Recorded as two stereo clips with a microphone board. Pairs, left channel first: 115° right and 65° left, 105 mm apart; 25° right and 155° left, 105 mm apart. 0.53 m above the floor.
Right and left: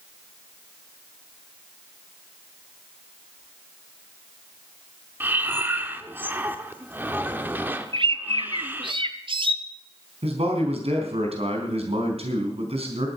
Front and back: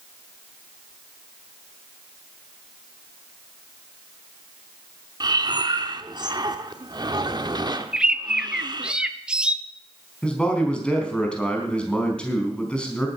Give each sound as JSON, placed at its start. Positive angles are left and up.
{"t": 5.2, "sound": "breathing", "azimuth_deg": 130, "distance_m": 1.0}
{"t": 7.9, "sound": "a bird", "azimuth_deg": 80, "distance_m": 0.9}
{"t": 10.2, "sound": "a man speaking", "azimuth_deg": 60, "distance_m": 4.0}